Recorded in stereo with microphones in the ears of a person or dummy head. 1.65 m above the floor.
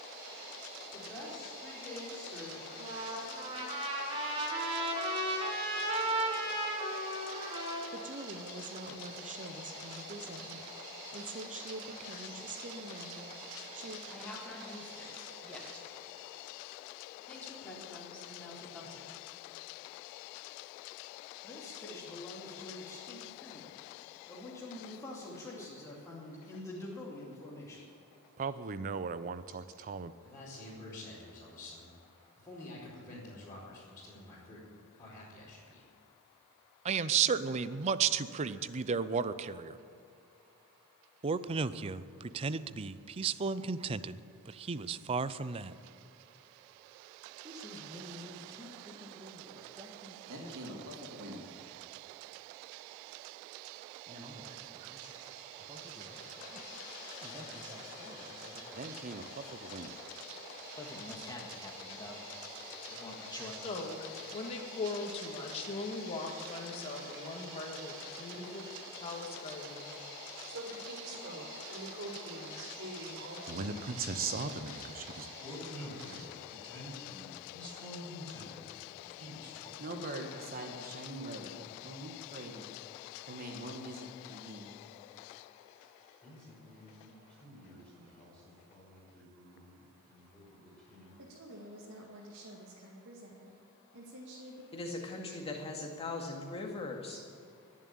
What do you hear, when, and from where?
0.9 s a woman speaking: 10° left (ahead or behind), 4 m
2.7 s a trumpet: 30° right (ahead or behind), 4 m
7.9 s a woman speaking: 40° right (ahead or behind), 1.0 m
14.1 s a woman speaking: 5° left (ahead or behind), 2.5 m
17.3 s a woman speaking: 10° left (ahead or behind), 4 m
21.4 s a man speaking: 15° left (ahead or behind), 3 m
28.4 s a man speaking: 35° right (ahead or behind), 0.6 m
30.2 s a man speaking: 20° left (ahead or behind), 4.5 m
36.9 s a man speaking: 40° right (ahead or behind), 0.7 m
41.2 s a man speaking: 35° right (ahead or behind), 0.6 m
47.4 s a man speaking: 20° right (ahead or behind), 1.9 m
50.2 s a man speaking: 75° right (ahead or behind), 3.5 m
54.1 s a man speaking: 20° right (ahead or behind), 1.4 m
58.7 s a man speaking: 40° right (ahead or behind), 0.7 m
60.8 s a man speaking: 20° left (ahead or behind), 2.0 m
63.6 s a woman speaking: 35° left (ahead or behind), 2.5 m
70.5 s a woman speaking: 60° right (ahead or behind), 4.5 m
73.5 s a man speaking: 45° right (ahead or behind), 0.8 m
75.4 s a man speaking: 10° left (ahead or behind), 8 m
79.8 s a man speaking: 45° right (ahead or behind), 2 m
86.2 s a man speaking: 5° left (ahead or behind), 5.5 m
91.2 s a woman speaking: 70° right (ahead or behind), 2 m
94.7 s a woman speaking: 30° left (ahead or behind), 2 m